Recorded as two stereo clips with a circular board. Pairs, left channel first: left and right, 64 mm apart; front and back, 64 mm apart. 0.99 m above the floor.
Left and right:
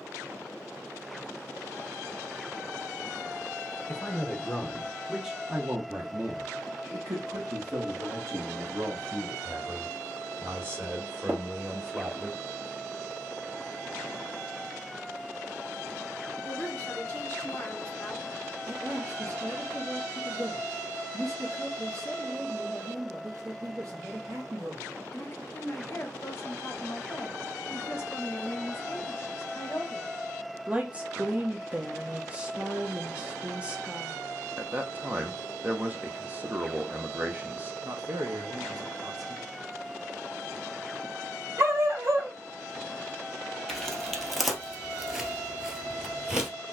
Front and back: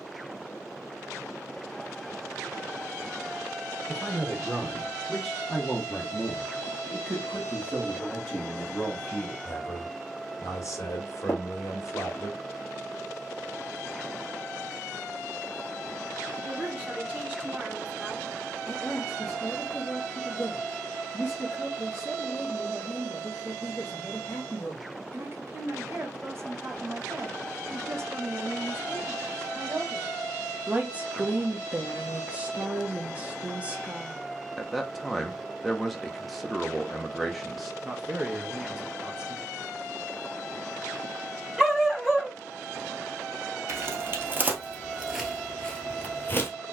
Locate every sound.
3.9 s a man speaking: 100° left, 1.0 m; by 9.3 s 75° right, 2.5 m
9.4 s a man speaking: 35° right, 1.8 m
11.3 s tapping: 40° right, 1.3 m
16.4 s a woman speaking: 130° left, 0.9 m
18.7 s a man speaking: 80° right, 1.4 m
25.1 s a woman speaking: 135° left, 1.3 m
30.7 s a woman speaking: 135° right, 0.7 m
34.6 s a man speaking: 90° right, 0.6 m
37.8 s a man speaking: 100° right, 0.7 m
41.6 s a dog barking: 100° right, 1.2 m
43.7 s footsteps: 175° left, 1.3 m; by 46.5 s 15° right, 1.1 m